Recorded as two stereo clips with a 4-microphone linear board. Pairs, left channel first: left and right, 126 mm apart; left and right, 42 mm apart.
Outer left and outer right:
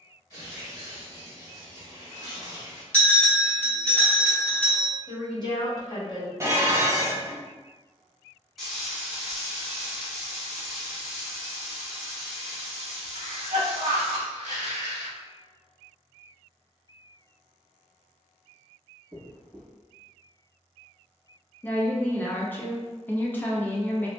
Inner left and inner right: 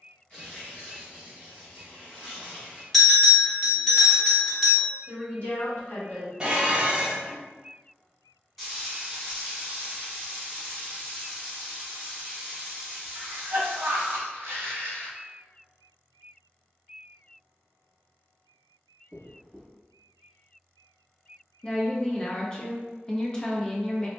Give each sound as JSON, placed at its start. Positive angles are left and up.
{"t": 0.3, "sound": "tearing paper", "side_deg": 35, "distance_m": 1.8}
{"t": 2.9, "sound": "a bell", "side_deg": 10, "distance_m": 1.3}
{"t": 5.1, "sound": "a woman speaking", "side_deg": 40, "distance_m": 1.5}
{"t": 6.4, "sound": "dishes clattering", "side_deg": -25, "distance_m": 0.7}
{"t": 8.6, "sound": "frying", "side_deg": 0, "distance_m": 1.2}
{"t": 13.2, "sound": "a cough", "side_deg": -80, "distance_m": 1.0}
{"t": 19.1, "sound": "a dropped coin", "side_deg": 15, "distance_m": 0.9}
{"t": 21.6, "sound": "a woman speaking", "side_deg": 15, "distance_m": 0.6}